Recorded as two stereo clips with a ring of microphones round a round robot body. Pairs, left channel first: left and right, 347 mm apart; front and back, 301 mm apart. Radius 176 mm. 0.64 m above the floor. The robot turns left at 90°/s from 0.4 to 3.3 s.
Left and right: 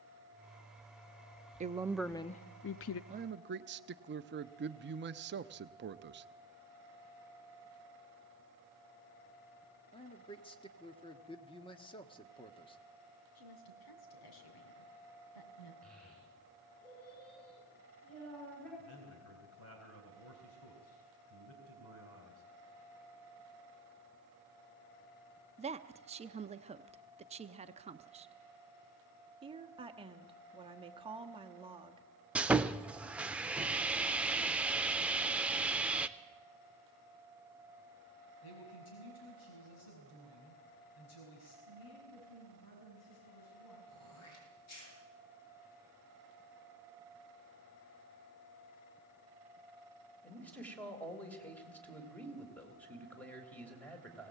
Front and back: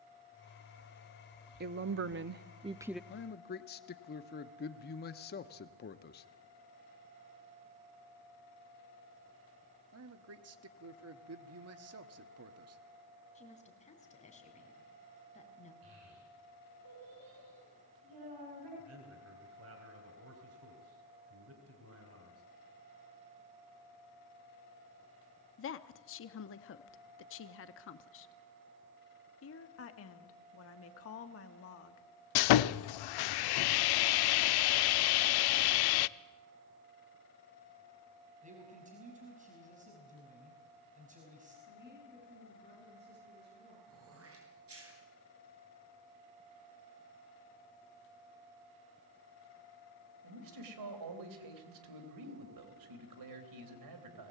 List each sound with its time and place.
1.6 s a woman speaking: 145° right, 0.6 m; by 3.0 s 90° left, 0.6 m
3.1 s a man speaking: 25° right, 0.8 m; by 6.3 s 45° right, 0.8 m
9.9 s a man speaking: 165° left, 1.3 m
13.3 s a woman speaking: 65° left, 4.5 m
15.8 s a child speaking: 175° left, 6.5 m
18.8 s a man speaking: 140° left, 3.5 m
25.6 s a woman speaking: 25° right, 0.7 m
29.4 s a woman speaking: 20° right, 1.5 m
32.4 s sawing: 5° right, 0.5 m
38.4 s a man speaking: 115° left, 5 m
41.7 s a woman speaking: 125° left, 8 m
43.9 s throat clearing: 135° left, 7 m
50.2 s a man speaking: 175° left, 3 m